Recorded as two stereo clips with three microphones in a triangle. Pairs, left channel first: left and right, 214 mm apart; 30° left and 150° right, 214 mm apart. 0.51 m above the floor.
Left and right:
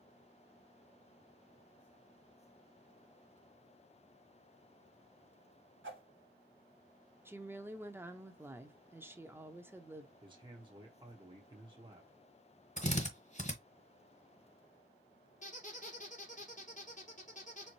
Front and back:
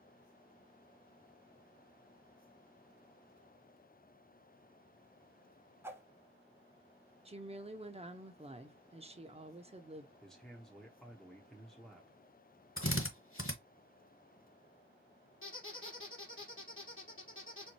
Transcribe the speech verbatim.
She merely went on with life, as she always had lived. His hands lay idly in his lap.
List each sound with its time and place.
5.8 s a whoosh: 70° right, 1.0 m
7.2 s a woman speaking: 160° right, 0.7 m
10.2 s a man speaking: 55° right, 1.0 m
12.8 s a drill: 35° left, 1.0 m
15.4 s a squeak: 35° left, 2 m